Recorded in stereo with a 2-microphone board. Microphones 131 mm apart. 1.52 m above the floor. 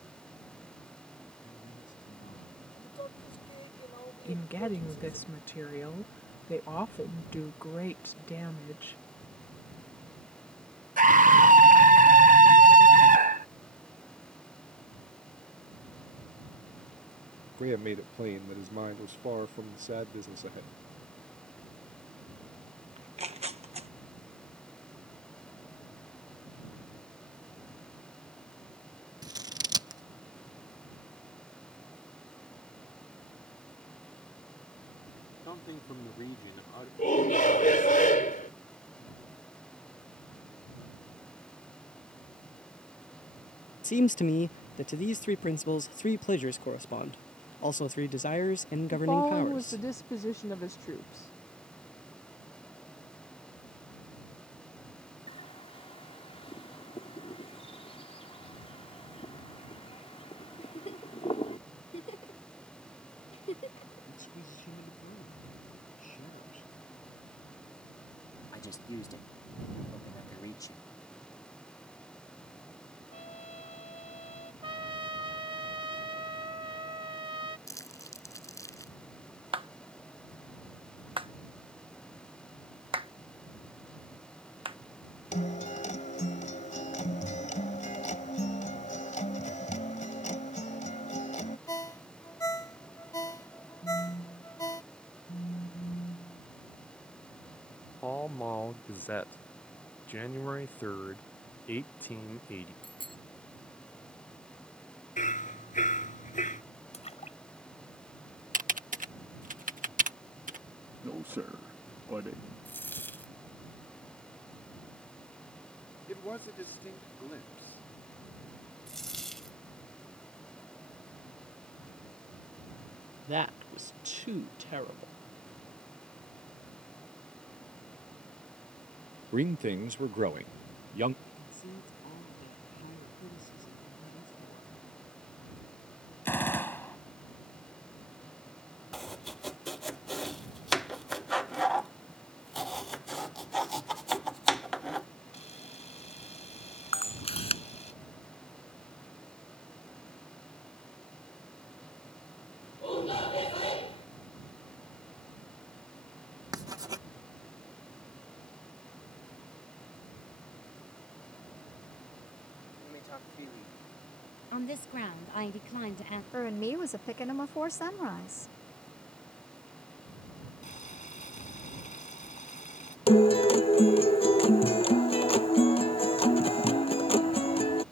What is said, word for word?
In getting this material, they often do great damage. Graham made it plain that his mind was far from the sad business ahead. Something from the region of Arctic. It seems to me that to these three principles, three pleasures correspond. Also three desires and governing powers. The following was the disposition of his troops. I just used it, hoping I could reach you. Pall Mall Gazette, January third, eighteen eighty. No, sir. Buddy. It was a distinct glimpse. That was too terrible. Green things were growing. Young. On this ground, I declined to answer. Her and me was a picking 'em before sunrise.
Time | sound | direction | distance
1.4 | a man speaking | 75° left (ahead or behind) | ?
2.8 | a man speaking | 40° left (ahead or behind) | ?
4.2 | a woman speaking | 15° left (ahead or behind) | ?
11.0 | a scream | 80° right | ?
17.6 | a man speaking | 70° right (ahead or behind) | ?
23.0 | tearing paper | 50° right (ahead or behind) | ?
29.2 | scissors | 30° right (ahead or behind) | ?
35.5 | a man speaking | 30° left (ahead or behind) | ?
37.0 | a shout | 85° left | ?
43.8 | a man speaking | 75° left (ahead or behind) | ?
48.9 | a woman speaking | 20° left (ahead or behind) | ?
55.3 | a bird | 45° left (ahead or behind) | ?
60.6 | a giggle | 55° left (ahead or behind) | ?
64.1 | a man speaking | 75° left (ahead or behind) | ?
68.5 | a man speaking | 25° left (ahead or behind) | ?
73.1 | a trumpet | 60° left (ahead or behind) | ?
74.6 | a trumpet | 40° right (ahead or behind) | ?
77.7 | crumpling | 25° left (ahead or behind) | ?
79.5 | a clap | 40° right (ahead or behind) | ?
85.3 | a guitar | 65° left (ahead or behind) | ?
91.7 | a ringtone | 25° left (ahead or behind) | ?
93.8 | a phone buzzing | 65° left (ahead or behind) | ?
98.0 | a man speaking | 15° left (ahead or behind) | ?
102.8 | a bicycle bell | 40° left (ahead or behind) | ?
105.2 | hammering | 70° left (ahead or behind) | ?
106.9 | a splash | 55° left (ahead or behind) | ?
108.5 | typing on a keyboard | 80° right | ?
111.0 | a man speaking | 15° right (ahead or behind) | ?
112.7 | a dropped coin | 15° left (ahead or behind) | ?
116.1 | a man speaking | 15° left (ahead or behind) | ?
118.9 | a dropped coin | 5° left (ahead or behind) | ?
123.3 | a woman speaking | 65° right (ahead or behind) | ?
129.3 | a man speaking | 75° right (ahead or behind) | ?
131.2 | a woman speaking | 75° left (ahead or behind) | ?
136.2 | a gunshot | 15° left (ahead or behind) | ?
138.9 | chopping | centre (ahead or behind) | ?
145.3 | a camera shutter | 55° left (ahead or behind) | ?
146.9 | a camera shutter | 45° left (ahead or behind) | ?
152.8 | a shout | 50° left (ahead or behind) | ?
156.5 | writing | 30° right (ahead or behind) | ?
162.8 | a man speaking | 25° left (ahead or behind) | ?
164.5 | a woman speaking | 80° left | ?
166.3 | a woman speaking | 20° left (ahead or behind) | ?
170.6 | boiling | 65° left (ahead or behind) | ?
173.1 | a guitar | 45° left (ahead or behind) | ?